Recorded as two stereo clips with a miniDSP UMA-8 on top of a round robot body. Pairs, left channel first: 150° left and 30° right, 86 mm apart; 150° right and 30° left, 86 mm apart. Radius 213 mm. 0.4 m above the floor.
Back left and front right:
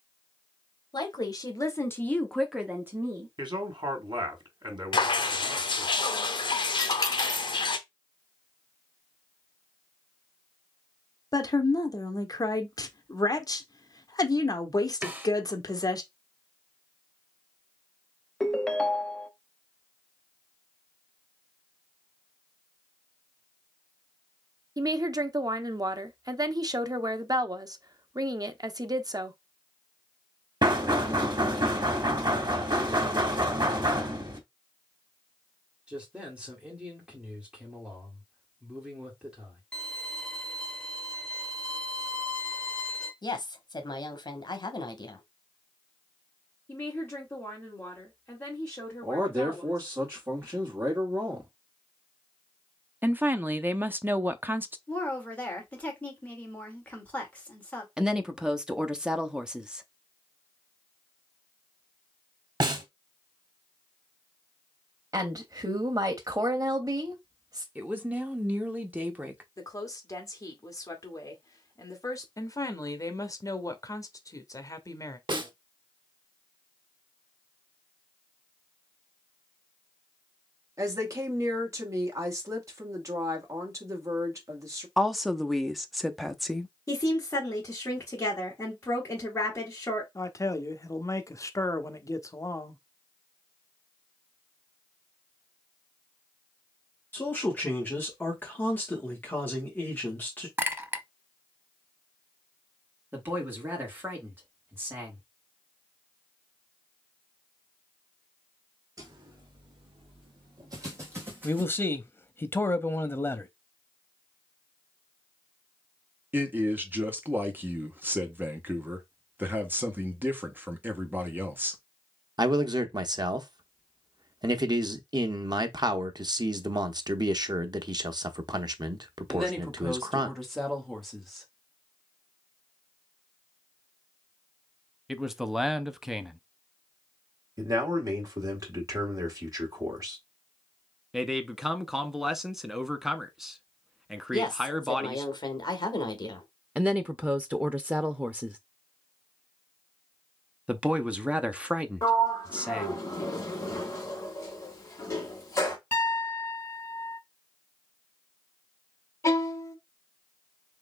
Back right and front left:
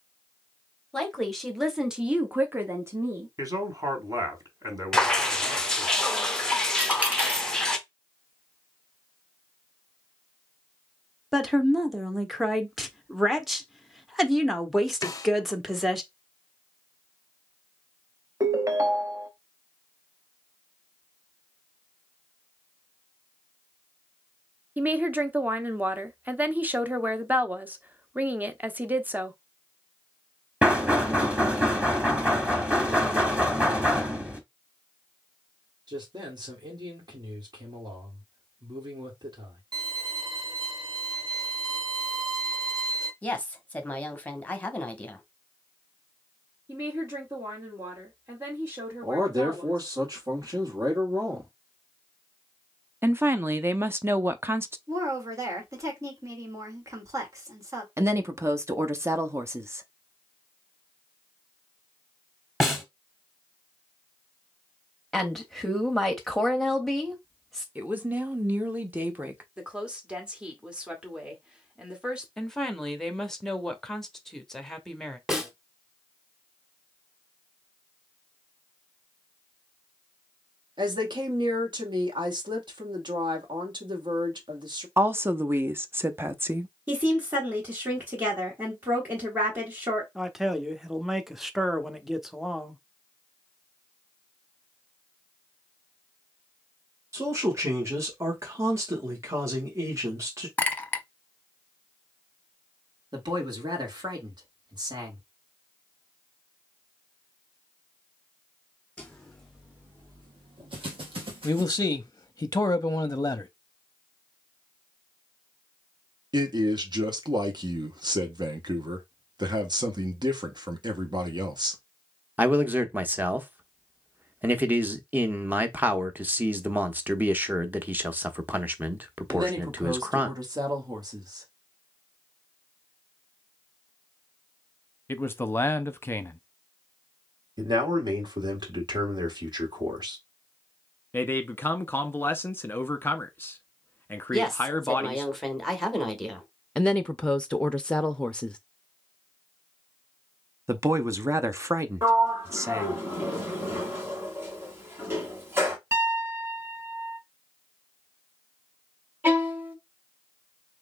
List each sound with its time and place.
0.9 s a woman speaking: 130° left, 2 m; by 3.3 s 10° right, 1.4 m
3.4 s a man speaking: 10° right, 2 m
4.9 s dripping: 125° left, 1.0 m
6.8 s a dropped coin: 100° left, 1.8 m
11.3 s a woman speaking: 120° left, 1.3 m
15.0 s a snare drum: 100° right, 0.5 m
18.4 s a ringtone: 70° left, 1.1 m
24.8 s a woman speaking: 30° right, 1.0 m
30.6 s knocking: 45° right, 1.7 m
35.9 s a man speaking: 50° left, 2.5 m
39.7 s a violin: 65° left, 1.4 m
43.2 s a woman speaking: 140° left, 1.6 m
46.7 s a woman speaking: 80° left, 2.5 m
49.0 s a man speaking: 20° left, 2 m
53.0 s a woman speaking: 10° left, 0.9 m
54.9 s a woman speaking: 80° left, 2.5 m
58.0 s a woman speaking: 45° left, 1.1 m
62.6 s a snare drum: 60° right, 1.4 m
65.1 s a woman speaking: 65° right, 1.2 m
67.8 s a woman speaking: 5° left, 1.4 m
69.6 s a woman speaking: 105° left, 2 m
72.4 s a woman speaking: 125° left, 1.4 m
75.3 s a snare drum: 55° right, 1.2 m
80.8 s a woman speaking: 20° left, 2 m
85.0 s a woman speaking: 60° left, 0.9 m
86.9 s a woman speaking: 90° left, 2.5 m
90.2 s a man speaking: 115° left, 1.0 m
97.1 s a man speaking: 85° left, 1.9 m
100.6 s a clink: 90° right, 0.9 m
103.1 s a man speaking: 30° left, 2 m
109.0 s footsteps: 75° right, 1.3 m; by 112.1 s 45° left, 1.9 m
111.4 s a man speaking: 165° right, 0.9 m
116.3 s a man speaking: 35° left, 1.5 m
122.4 s a man speaking: 35° right, 1.0 m
129.3 s a woman speaking: 65° left, 2.0 m
135.1 s a man speaking: 110° right, 0.9 m
137.6 s a man speaking: 10° left, 2 m
141.1 s a man speaking: 110° right, 1.2 m
144.3 s a woman speaking: 120° left, 1.6 m
146.8 s a woman speaking: 85° right, 0.8 m
150.7 s a man speaking: 35° left, 0.9 m
152.0 s a sliding door: 95° left, 2 m
155.9 s a piano: 85° left, 1.9 m
159.2 s a violin: 95° left, 1.2 m